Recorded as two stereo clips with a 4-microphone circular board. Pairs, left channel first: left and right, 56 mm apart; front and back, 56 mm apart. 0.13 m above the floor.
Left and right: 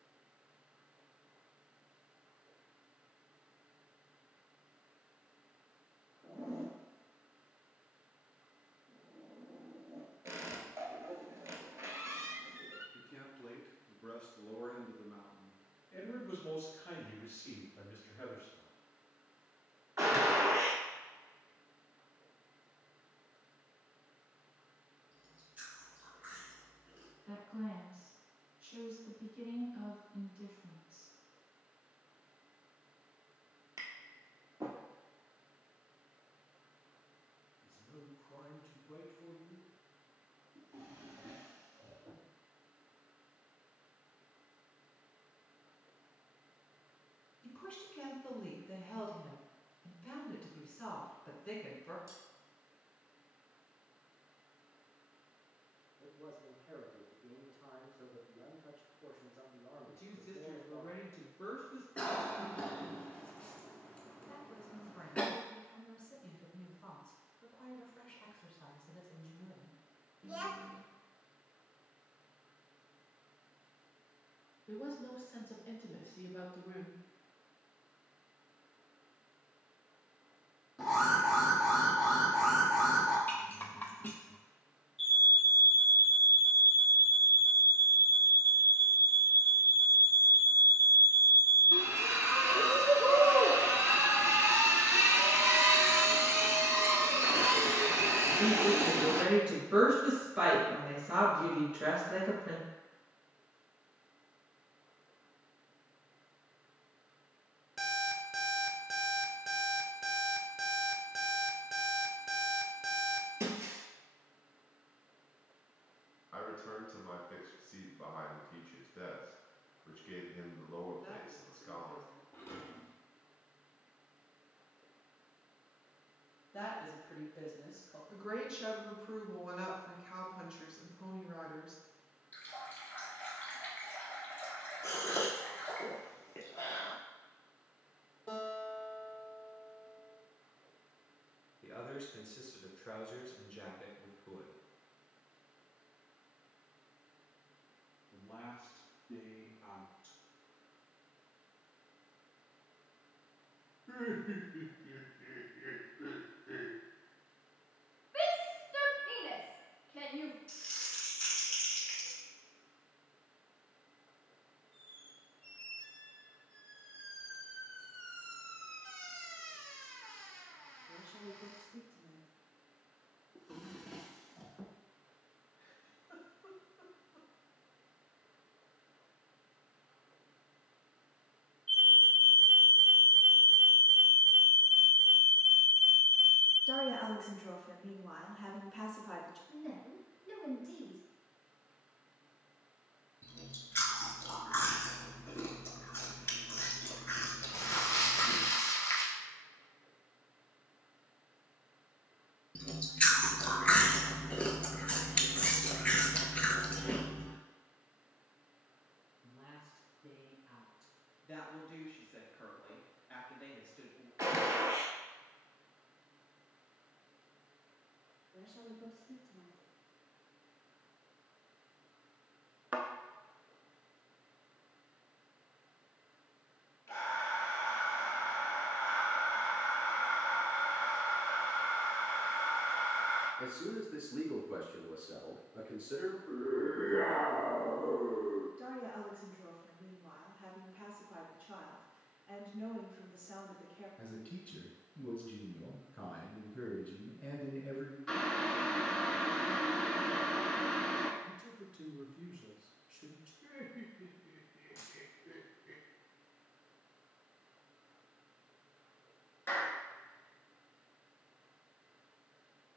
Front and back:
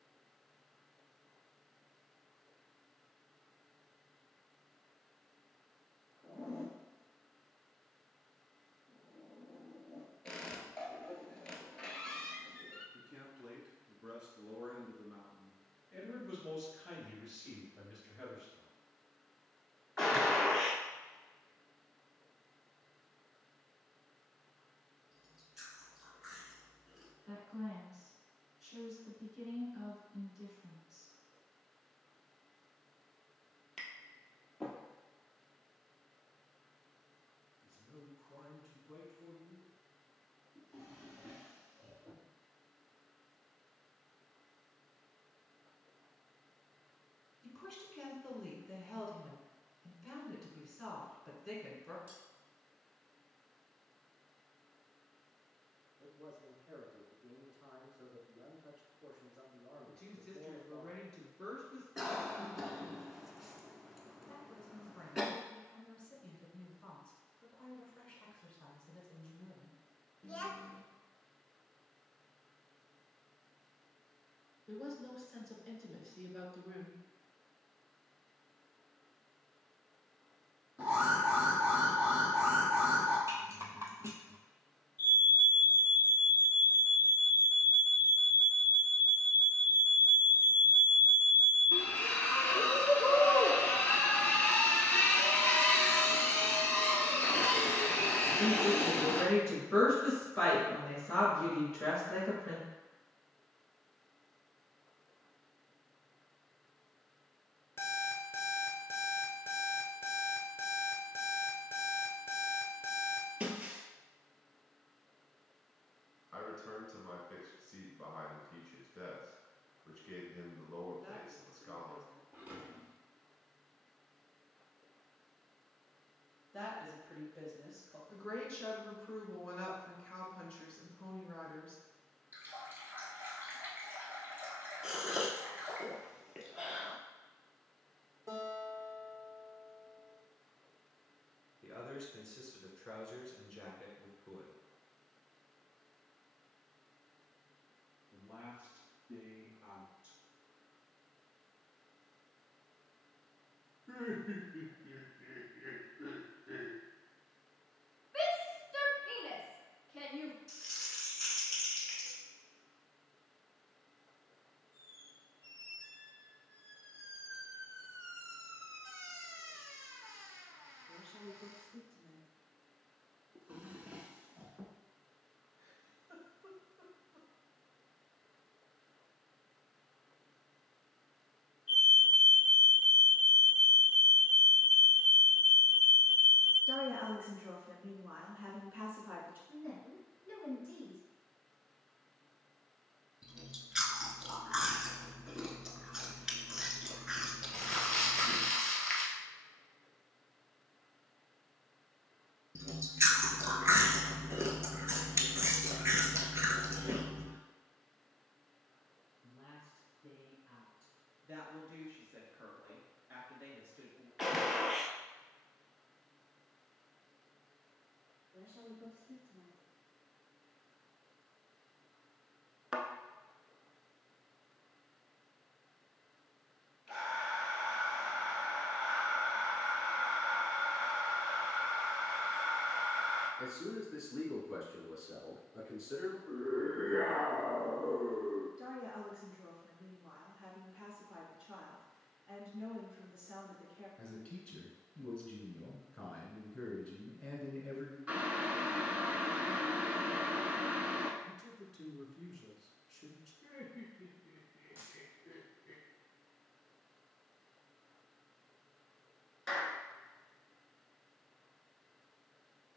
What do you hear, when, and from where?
6.2 s a zipper: 100° right, 1.8 m
10.2 s a squeak: 70° right, 0.6 m
12.9 s a man speaking: 125° left, 1.1 m
15.9 s a man speaking: 95° left, 1.8 m
20.0 s a gunshot: 85° right, 1.2 m
25.1 s chewing: 100° right, 1.2 m
27.2 s a woman speaking: 100° right, 1.8 m
33.8 s tapping: 80° right, 0.9 m
37.6 s a man speaking: 80° left, 1.4 m
40.5 s a drawer: 85° right, 1.9 m
47.4 s a woman speaking: 80° left, 1.3 m
52.1 s cutlery clinking: 120° right, 1.8 m
56.0 s a man speaking: 120° right, 1.2 m
59.9 s a woman speaking: 80° left, 1.8 m
62.0 s a cough: 100° left, 1.1 m
64.2 s a woman speaking: 45° left, 1.2 m
70.2 s a child speaking: 45° right, 0.7 m
74.7 s a woman speaking: 80° left, 1.3 m
80.8 s an alarm: 175° right, 1.5 m
83.3 s a rattle: 145° left, 0.7 m
85.0 s a fire alarm: 50° right, 2.0 m
91.7 s a splash: 55° right, 0.6 m
98.2 s a woman speaking: 70° right, 1.8 m
107.8 s an alarm clock: 10° right, 0.7 m
113.4 s breaking glass: 120° right, 0.5 m
116.3 s a man speaking: 70° left, 1.4 m
121.0 s a woman speaking: 115° left, 1.0 m
122.3 s a thud: 120° left, 1.5 m
126.5 s a woman speaking: 85° left, 1.6 m
128.1 s a woman speaking: 40° right, 1.1 m
132.3 s a running tap: 135° left, 1.4 m
134.8 s a gasp: 100° left, 1.0 m
138.3 s a guitar: 155° left, 1.2 m
141.6 s a man speaking: 50° left, 1.0 m
148.1 s a man speaking: 145° left, 1.4 m
153.9 s laughter: 115° left, 1.1 m
158.1 s a shout: 75° left, 1.1 m
160.5 s crumpling: 70° left, 1.4 m
164.7 s a squeak: 155° left, 1.0 m
170.9 s a woman speaking: 70° right, 1.3 m
173.3 s a drawer: 170° left, 0.5 m
175.6 s a giggle: 145° left, 1.5 m
181.7 s a fire alarm: 110° left, 2.0 m
186.7 s a woman speaking: 170° left, 1.2 m
189.5 s a woman speaking: 20° left, 1.1 m
193.2 s chewing: 100° left, 0.6 m
197.5 s crumpling: 75° left, 1.1 m
202.6 s chewing: 150° left, 0.6 m
209.2 s a man speaking: 40° right, 1.2 m
211.2 s a woman speaking: 145° left, 1.6 m
214.2 s a gunshot: 95° right, 0.5 m
218.3 s a woman speaking: 175° left, 1.5 m
222.7 s a thud: 115° right, 0.6 m
226.9 s breathing: 95° left, 1.5 m
233.4 s a man speaking: 105° right, 2.0 m
236.3 s a scream: 95° left, 1.8 m
238.6 s a woman speaking: 115° right, 1.9 m
244.0 s a man speaking: 55° left, 1.2 m
248.1 s boiling: 150° left, 0.5 m
251.2 s a man speaking: 80° right, 1.1 m
253.4 s laughter: 50° right, 1.7 m
254.8 s a dropped coin: 125° left, 1.0 m
259.5 s a clap: 80° left, 1.3 m